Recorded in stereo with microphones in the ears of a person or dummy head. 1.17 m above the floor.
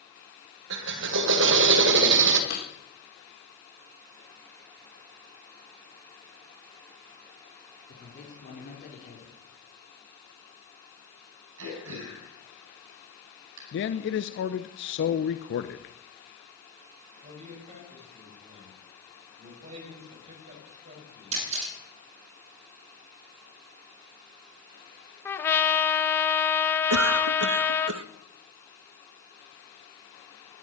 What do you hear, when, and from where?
0.7 s a drill: 60° right (ahead or behind), 1.8 m
2.5 s breaking glass: 50° left (ahead or behind), 4.5 m
7.9 s a man speaking: 40° left (ahead or behind), 4.5 m
11.6 s throat clearing: 75° right (ahead or behind), 6.5 m
13.7 s a man speaking: 60° left (ahead or behind), 0.8 m
17.2 s a man speaking: 40° right (ahead or behind), 7.5 m
21.3 s a camera shutter: 35° right (ahead or behind), 7.5 m
25.2 s a trumpet: 10° left (ahead or behind), 1.1 m
26.9 s a cough: 70° right (ahead or behind), 1.0 m